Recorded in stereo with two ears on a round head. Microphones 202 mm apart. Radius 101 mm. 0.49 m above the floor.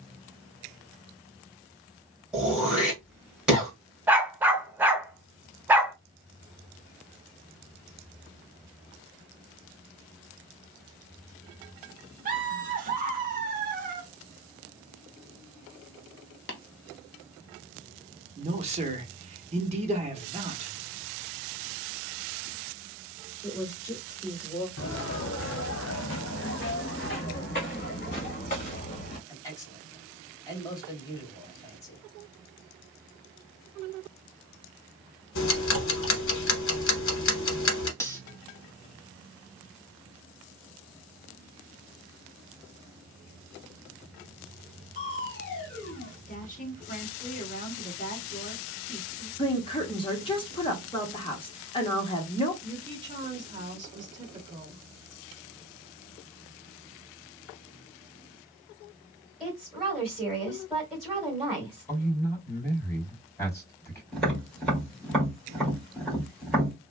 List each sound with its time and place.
2.3 s throat clearing: 5° right (ahead or behind), 1.8 m
4.1 s a dog barking: 10° right (ahead or behind), 0.6 m
12.2 s laughter: 40° right (ahead or behind), 1.1 m
16.5 s tapping: 50° left (ahead or behind), 0.8 m
18.4 s a man speaking: 30° right (ahead or behind), 0.8 m
23.4 s a woman speaking: 15° left (ahead or behind), 1.9 m
24.8 s footsteps: 55° left (ahead or behind), 0.9 m; by 29.2 s 30° left (ahead or behind), 2.5 m
29.3 s a man speaking: 15° left (ahead or behind), 2 m
35.4 s ticking: 60° left (ahead or behind), 0.9 m
38.0 s cutlery clinking: 10° left (ahead or behind), 1.8 m
45.0 s crushing: 40° left (ahead or behind), 1.4 m
46.3 s a woman speaking: 35° left (ahead or behind), 1.7 m
49.4 s a woman speaking: 25° left (ahead or behind), 1.0 m
52.6 s a woman speaking: 20° right (ahead or behind), 1.7 m
59.4 s a woman speaking: centre (ahead or behind), 2 m
61.9 s a man speaking: 15° left (ahead or behind), 2.5 m
64.1 s tapping: centre (ahead or behind), 1.8 m